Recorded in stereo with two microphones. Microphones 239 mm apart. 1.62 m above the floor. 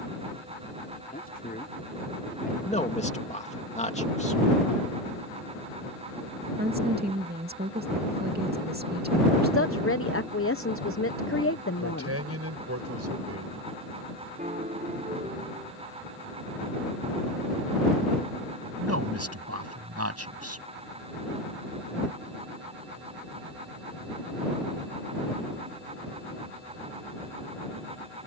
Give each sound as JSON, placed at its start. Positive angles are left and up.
{"t": 1.1, "sound": "a man speaking", "side_deg": 35}
{"t": 2.6, "sound": "a man speaking", "side_deg": 30}
{"t": 6.6, "sound": "a woman speaking", "side_deg": -40}
{"t": 9.5, "sound": "a woman speaking", "side_deg": 65}
{"t": 11.8, "sound": "a man speaking", "side_deg": -85}
{"t": 14.4, "sound": "a piano", "side_deg": -35}
{"t": 18.8, "sound": "a man speaking", "side_deg": -80}